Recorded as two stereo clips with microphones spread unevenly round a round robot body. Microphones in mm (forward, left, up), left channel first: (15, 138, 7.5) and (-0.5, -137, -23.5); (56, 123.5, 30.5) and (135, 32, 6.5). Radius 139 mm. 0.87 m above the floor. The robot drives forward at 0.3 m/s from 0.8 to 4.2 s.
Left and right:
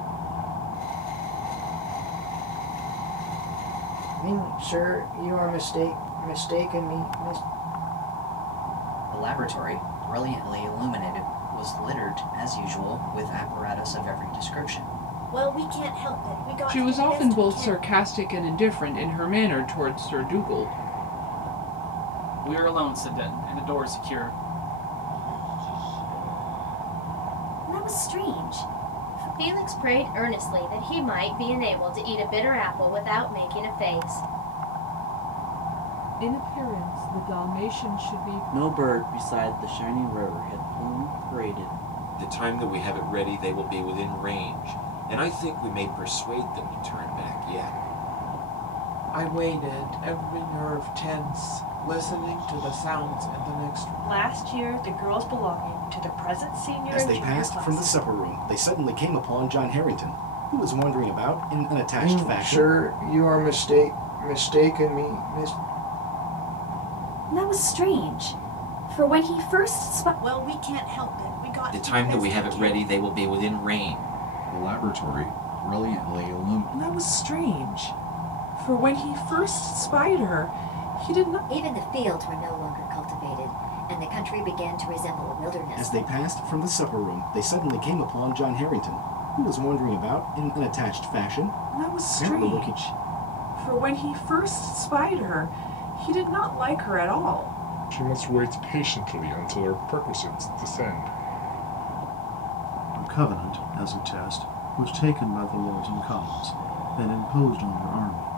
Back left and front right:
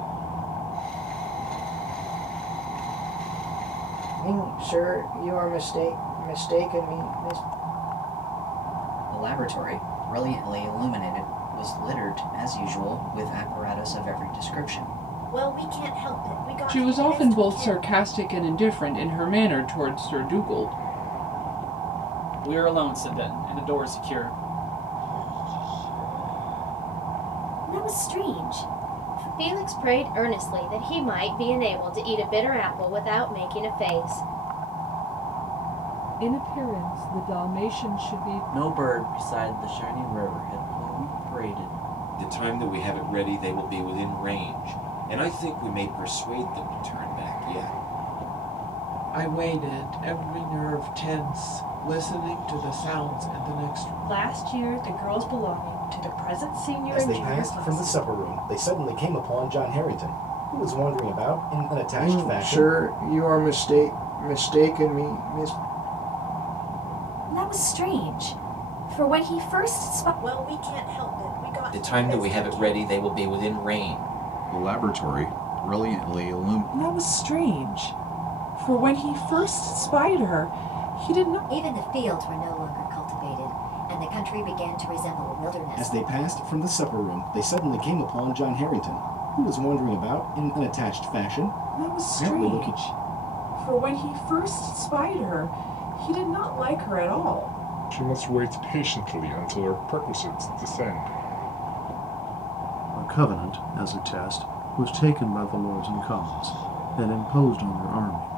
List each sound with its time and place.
4.2 s a man speaking: 100° right, 0.9 m; by 7.5 s 105° right, 0.9 m
9.1 s a man speaking: 145° left, 1.4 m
15.3 s a woman speaking: 160° left, 1.0 m
16.7 s a woman speaking: 125° left, 0.9 m
22.4 s a man speaking: 110° left, 1.7 m
27.7 s a woman speaking: 115° left, 1.8 m
29.4 s a woman speaking: 110° left, 1.7 m
36.2 s a woman speaking: 120° left, 1.1 m
38.5 s a man speaking: 120° right, 0.5 m
42.2 s a man speaking: 125° left, 1.9 m
49.1 s a woman speaking: 160° left, 1.4 m
54.0 s a woman speaking: 155° left, 1.9 m
56.9 s a man speaking: 115° right, 0.7 m
61.9 s a man speaking: 85° right, 1.0 m
67.3 s a woman speaking: 160° left, 1.7 m
70.2 s a woman speaking: 125° right, 1.0 m
71.7 s a man speaking: 160° right, 1.6 m
74.5 s a man speaking: 30° left, 0.6 m
76.7 s a woman speaking: 125° left, 0.8 m
81.5 s a woman speaking: 165° left, 1.6 m
85.8 s a man speaking: 120° left, 1.1 m
91.7 s a woman speaking: 175° right, 1.8 m
97.9 s a man speaking: 150° left, 0.7 m
103.0 s a man speaking: 70° left, 0.6 m